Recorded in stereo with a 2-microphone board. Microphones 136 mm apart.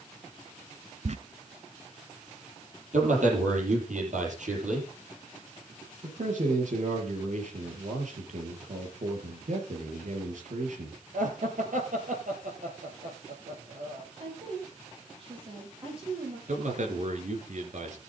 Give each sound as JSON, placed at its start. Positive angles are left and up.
{"t": 1.1, "sound": "a squeak", "side_deg": -55, "distance_m": 0.8}
{"t": 2.9, "sound": "a man speaking", "side_deg": -65, "distance_m": 5.5}
{"t": 6.0, "sound": "a man speaking", "side_deg": -65, "distance_m": 4.5}
{"t": 11.1, "sound": "laughter", "side_deg": -65, "distance_m": 3.5}
{"t": 14.2, "sound": "a woman speaking", "side_deg": -40, "distance_m": 6.5}
{"t": 16.5, "sound": "a man speaking", "side_deg": -60, "distance_m": 3.5}